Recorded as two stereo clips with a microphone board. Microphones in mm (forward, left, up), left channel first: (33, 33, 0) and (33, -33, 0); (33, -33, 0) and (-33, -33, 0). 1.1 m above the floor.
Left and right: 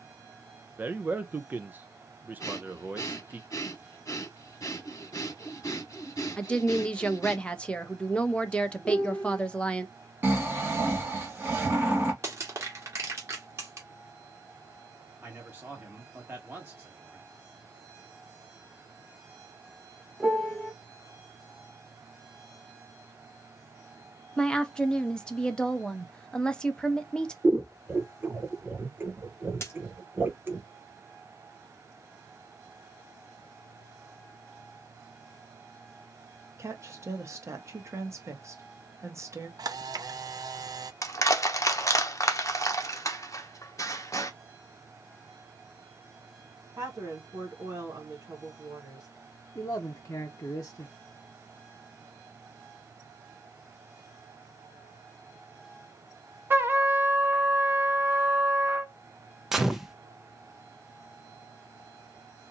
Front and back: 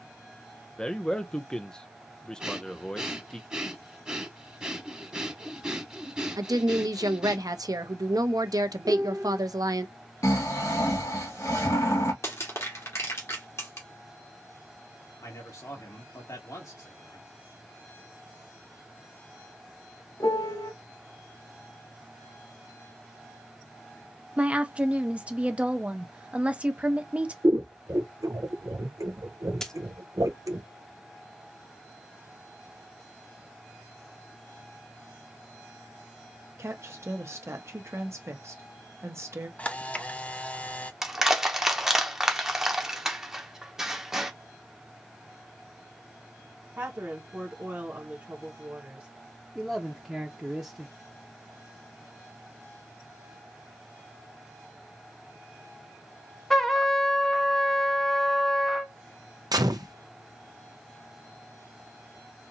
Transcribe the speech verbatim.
Very well, Tookins, responded Hoy thickly. I did mean these young red hats here, who do no more dare to bait your father's lion. I never saw him but that once, Senor. My afternoon is to be a dull one, unless you permit me to... Ketch stood a statue transfixed, and stared. Catherine poured oil on the troubled waters. Eleventh characteristic.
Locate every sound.
0.8 s a man speaking: 65° right, 0.6 m
2.4 s breathing: 105° left, 1.1 m
6.4 s a woman speaking: 160° left, 0.7 m
8.8 s a piano: 130° left, 0.8 m
10.2 s snoring: 30° right, 2.0 m
12.2 s crushing: 45° right, 1.7 m
15.2 s a man speaking: 30° right, 2 m
20.2 s a piano: 5° right, 1.3 m
24.4 s a woman speaking: 145° left, 0.7 m
27.4 s scissors: 150° right, 0.7 m
29.6 s a dropped coin: 80° left, 0.8 m
36.6 s a woman speaking: 135° right, 1.2 m
39.6 s a camera shutter: 70° right, 0.6 m
41.0 s crushing: 100° left, 0.8 m
46.8 s a woman speaking: 115° right, 1.3 m
49.5 s a man speaking: 100° left, 0.7 m
56.5 s a trumpet: 80° right, 0.8 m
59.5 s a gunshot: 175° right, 0.6 m